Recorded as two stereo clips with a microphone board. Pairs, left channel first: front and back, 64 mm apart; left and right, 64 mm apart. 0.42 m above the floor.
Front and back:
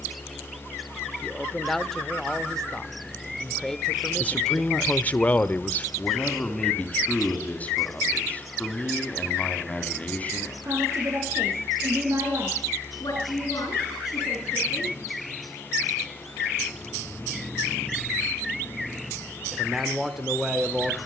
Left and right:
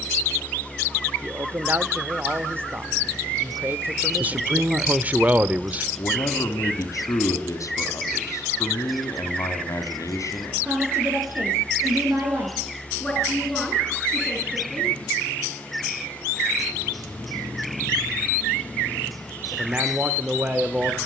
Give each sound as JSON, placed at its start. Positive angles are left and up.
{"t": 1.2, "sound": "a man speaking", "azimuth_deg": -75, "distance_m": 0.9}
{"t": 4.2, "sound": "a man speaking", "azimuth_deg": -45, "distance_m": 0.9}
{"t": 6.0, "sound": "a man speaking", "azimuth_deg": 65, "distance_m": 3.0}
{"t": 10.6, "sound": "a woman speaking", "azimuth_deg": -140, "distance_m": 8.0}
{"t": 13.0, "sound": "a woman speaking", "azimuth_deg": 15, "distance_m": 8.5}
{"t": 19.5, "sound": "a man speaking", "azimuth_deg": -105, "distance_m": 1.5}